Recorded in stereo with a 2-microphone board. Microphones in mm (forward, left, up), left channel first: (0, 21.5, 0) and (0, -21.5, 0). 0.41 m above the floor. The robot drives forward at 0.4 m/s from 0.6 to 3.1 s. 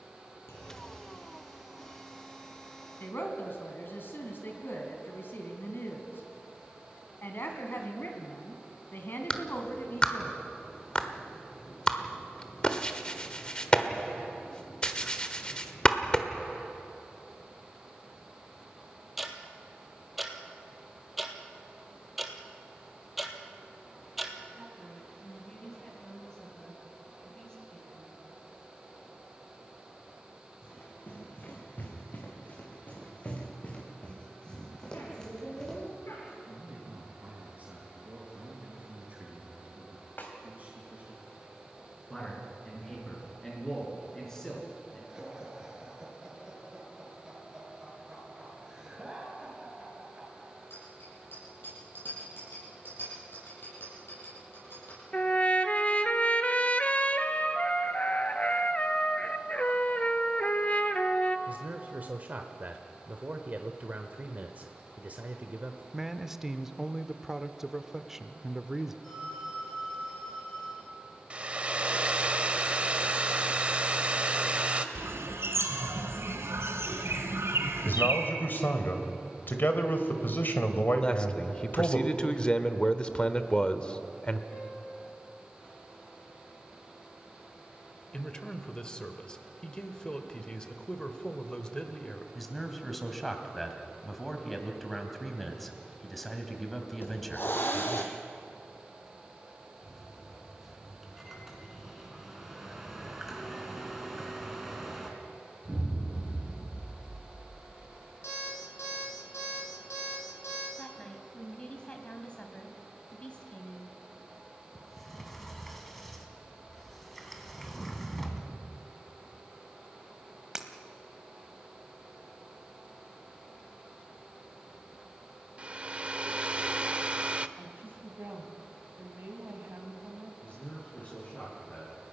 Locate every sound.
0.5 s a clunk: 75° left (ahead or behind), 6.5 m; by 1.9 s 70° left (ahead or behind), 7 m
3.0 s a woman speaking: 55° left (ahead or behind), 3 m
9.3 s a clap: 20° left (ahead or behind), 1.3 m
19.2 s ticking: centre (ahead or behind), 1.8 m
24.5 s a woman speaking: 20° left (ahead or behind), 7.5 m
30.6 s running footsteps: 55° left (ahead or behind), 6.5 m; by 35.9 s 10° left (ahead or behind), 6 m
34.9 s a woman speaking: 75° left (ahead or behind), 7 m
36.5 s a man speaking: 40° right (ahead or behind), 7 m
40.2 s a snare drum: 50° left (ahead or behind), 3 m
42.1 s a man speaking: 15° left (ahead or behind), 6.5 m
45.1 s laughter: 15° right (ahead or behind), 8 m
50.7 s a bicycle bell: 60° left (ahead or behind), 10 m
55.1 s a trumpet: 35° left (ahead or behind), 1.0 m
61.5 s a man speaking: 40° right (ahead or behind), 1.1 m
65.9 s a man speaking: 10° right (ahead or behind), 0.8 m
69.0 s a phone ringing: 10° left (ahead or behind), 8 m
71.3 s a hair dryer: 30° right (ahead or behind), 1.1 m
75.0 s a bird: 85° right, 1.7 m
77.8 s a man speaking: 50° left (ahead or behind), 2 m
81.0 s a man speaking: 25° left (ahead or behind), 1.1 m
84.5 s a piano: 30° left (ahead or behind), 9 m
88.1 s a man speaking: 20° left (ahead or behind), 1.7 m
92.3 s a man speaking: 5° left (ahead or behind), 2.5 m
97.0 s a hiss: 55° left (ahead or behind), 2.5 m
99.8 s a microwave: 5° right (ahead or behind), 4 m
105.7 s an explosion: 30° left (ahead or behind), 9 m
108.2 s an alarm clock: 80° left, 6 m
110.8 s a woman speaking: 25° left (ahead or behind), 3 m
114.8 s a sliding door: 5° left (ahead or behind), 2.5 m
120.5 s breaking glass: 15° right (ahead or behind), 1.6 m
125.6 s a hair dryer: 30° right (ahead or behind), 0.7 m
127.6 s a woman speaking: 50° right (ahead or behind), 3.5 m
130.4 s a man speaking: 40° left (ahead or behind), 7 m